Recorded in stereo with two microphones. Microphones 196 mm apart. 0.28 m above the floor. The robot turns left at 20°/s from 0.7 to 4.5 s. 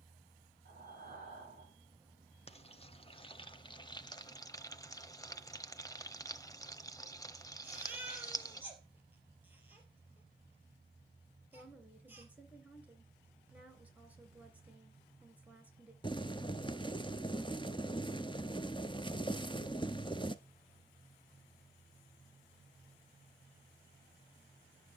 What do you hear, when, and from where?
0.7 s breathing: 55° right (ahead or behind), 8.5 m; by 1.7 s 35° right (ahead or behind), 8.5 m
2.5 s frying: 30° left (ahead or behind), 0.8 m; by 8.6 s 15° left (ahead or behind), 0.8 m
7.6 s a baby crying: 10° right (ahead or behind), 4 m
11.5 s a woman speaking: 5° right (ahead or behind), 3.5 m
16.0 s boiling: 25° left (ahead or behind), 0.7 m